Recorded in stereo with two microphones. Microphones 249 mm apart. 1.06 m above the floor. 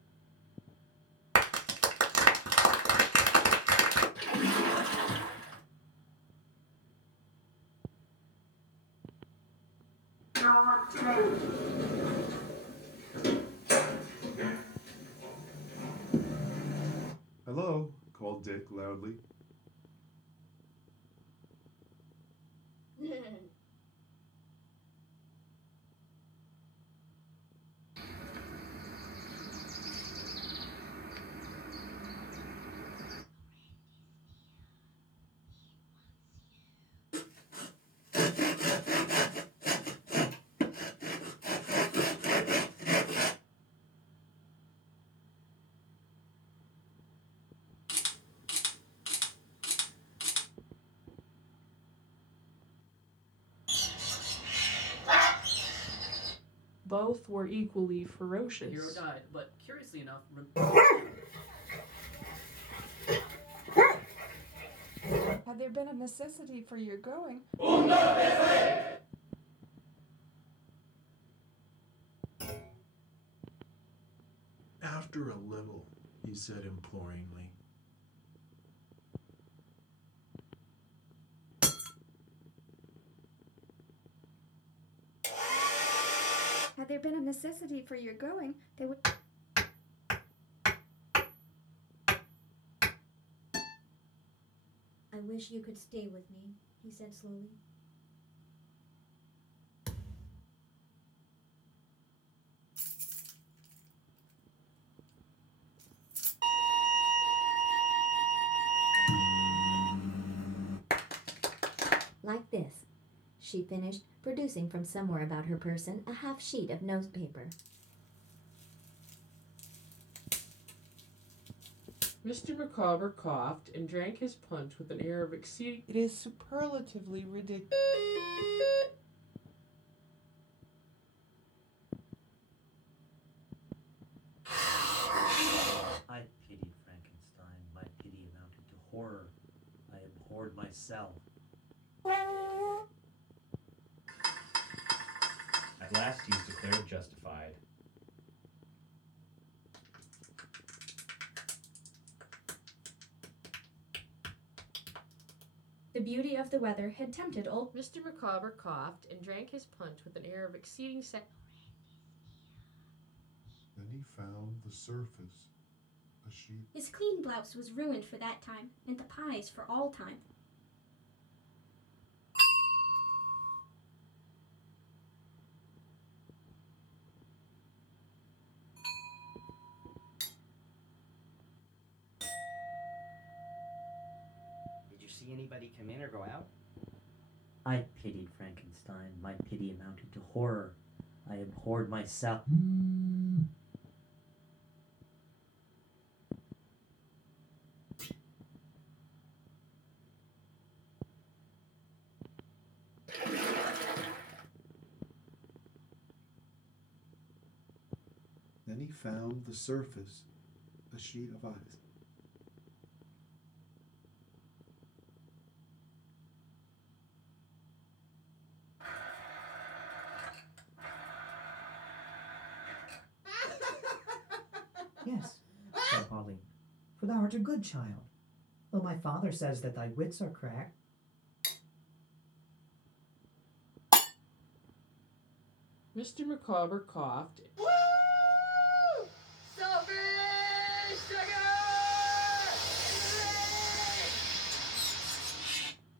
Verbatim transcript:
Hello, called Dick loudly. Both were equally ferocious. The hero died, but curiously enough... Had there been a necessity for your going... After a little, he said imploringly. Had there been a necessity for your going, they would... I wish you could stay with me, he said slowly. Like this. She finished, producing from somewhere about her person a half sheet of notepaper. Mister Micawber coughed and drank his punch with an air of exceeding... It is superlatively ridiculous. I pitied Frankenstein. My pity amounted to horror. I abhorred myself. At last he was declared justified. The beauty of the weather had tempted old Mister Micawber coughed and drank his punch with an air of exceeding sac- Then he found the surface, a sheet. His clean blouse was ruined for that time, and the pies for all time. See anybody come in or go out? I pitied Frankenstein. My pity amounted to horror. I abhorred myself. Then he found the surface, a sheet of ice. Yes, said Polly, for thou art a good child, though my father says that thy wits are cracked. Mister Micawber coughed. Woo! Selfish sugar!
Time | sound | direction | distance
1.4 | a clap | 75° right (ahead or behind) | 0.7 m
4.2 | a splash | 60° left (ahead or behind) | 2 m
10.3 | a sliding door | 40° left (ahead or behind) | 0.6 m
16.1 | a thud | 20° left (ahead or behind) | 0.7 m
17.5 | a man speaking | 10° left (ahead or behind) | 0.8 m
23.0 | laughter | 70° left (ahead or behind) | 2.0 m
28.0 | a bird | 40° right (ahead or behind) | 0.6 m
33.3 | whispering | 75° left (ahead or behind) | 2 m
37.1 | sawing | 35° left (ahead or behind) | 0.7 m
47.9 | a camera shutter | 55° left (ahead or behind) | 0.9 m
53.7 | a bird | 10° right (ahead or behind) | 1.2 m
56.9 | a woman speaking | 5° right (ahead or behind) | 0.7 m
58.6 | a man speaking | 60° left (ahead or behind) | 1.7 m
60.6 | a dog barking | 35° left (ahead or behind) | 0.8 m
65.5 | a woman speaking | 20° right (ahead or behind) | 0.6 m
67.6 | a shout | 10° right (ahead or behind) | 0.7 m
72.4 | a clunk | 70° left (ahead or behind) | 2 m
74.8 | a man speaking | 65° left (ahead or behind) | 0.7 m
81.6 | breaking glass | 5° right (ahead or behind) | 0.6 m
85.2 | a hair dryer | 30° left (ahead or behind) | 0.7 m
86.8 | a woman speaking | 50° left (ahead or behind) | 0.5 m
89.0 | hammering | 80° left | 2 m
93.5 | a guitar | 65° left (ahead or behind) | 1.5 m
95.1 | a woman speaking | 50° left (ahead or behind) | 1.8 m
99.9 | a thud | centre (ahead or behind) | 0.8 m
102.8 | keys jangling | 80° right | 0.6 m
106.4 | a violin | 45° right (ahead or behind) | 0.7 m
108.9 | a microwave | 90° left | 0.5 m
110.9 | a clap | 40° left (ahead or behind) | 0.7 m
112.2 | a woman speaking | 15° right (ahead or behind) | 0.5 m
117.5 | a pop | 30° left (ahead or behind) | 0.6 m
122.2 | a woman speaking | 40° left (ahead or behind) | 1.3 m
125.9 | a woman speaking | 20° right (ahead or behind) | 0.5 m
127.7 | a doorbell | 55° left (ahead or behind) | 1.4 m
134.4 | a hiss | 60° left (ahead or behind) | 1.6 m
136.1 | a man speaking | 80° left | 1.2 m
142.1 | a cat meowing | 20° left (ahead or behind) | 0.8 m
144.1 | a rattle | 65° right (ahead or behind) | 0.5 m
145.8 | a man speaking | 35° right (ahead or behind) | 1.0 m
149.7 | a crack | 60° left (ahead or behind) | 1.2 m
155.9 | a woman speaking | 40° right (ahead or behind) | 1.0 m
157.7 | a woman speaking | 70° right (ahead or behind) | 0.6 m
161.3 | whispering | 50° left (ahead or behind) | 1.9 m
163.8 | a man speaking | 50° left (ahead or behind) | 1.9 m
166.7 | a woman speaking | 60° left (ahead or behind) | 1.1 m
172.3 | a bell | 45° left (ahead or behind) | 1.4 m
178.8 | a bell | 75° left (ahead or behind) | 1.7 m
180.2 | cutlery clinking | 65° left (ahead or behind) | 0.7 m
182.2 | a clink | centre (ahead or behind) | 1.1 m
184.9 | a man speaking | 5° right (ahead or behind) | 0.8 m
187.7 | a man speaking | 10° left (ahead or behind) | 0.6 m
192.5 | a phone buzzing | 40° left (ahead or behind) | 2 m
198.0 | a clunk | 60° left (ahead or behind) | 1.8 m
203.1 | a splash | 35° right (ahead or behind) | 0.6 m
208.7 | a man speaking | 45° left (ahead or behind) | 0.9 m
218.8 | a blender | 80° left | 1.1 m
223.2 | laughter | 50° left (ahead or behind) | 1.7 m
225.1 | a man speaking | 35° left (ahead or behind) | 1.0 m
231.4 | cutlery clinking | 35° left (ahead or behind) | 0.5 m
233.9 | breaking glass | 15° left (ahead or behind) | 1.0 m
235.9 | a woman speaking | 20° left (ahead or behind) | 0.6 m
237.6 | a shout | 55° left (ahead or behind) | 1.7 m
244.5 | a bird | 60° left (ahead or behind) | 1.3 m